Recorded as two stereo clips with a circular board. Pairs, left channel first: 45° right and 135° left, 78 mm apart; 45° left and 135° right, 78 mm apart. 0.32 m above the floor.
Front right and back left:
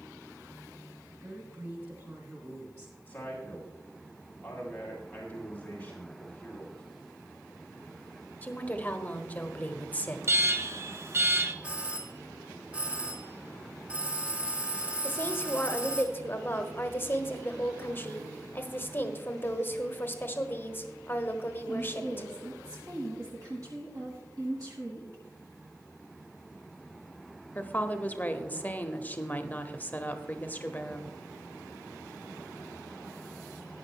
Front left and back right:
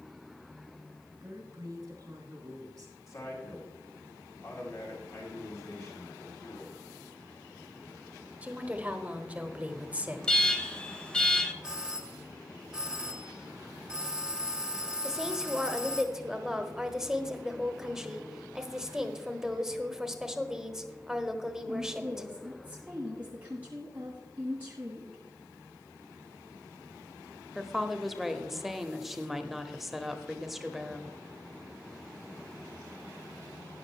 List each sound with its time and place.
1.1 s a woman speaking: 175° right, 4 m
3.1 s a man speaking: 15° left, 2.5 m
8.4 s a woman speaking: 90° right, 1.0 m
10.2 s an alarm: 115° left, 0.7 m
11.6 s a doorbell: 165° left, 1.3 m
15.0 s a woman speaking: 60° right, 1.0 m
21.7 s a woman speaking: 160° left, 1.9 m
27.6 s a woman speaking: 55° right, 0.9 m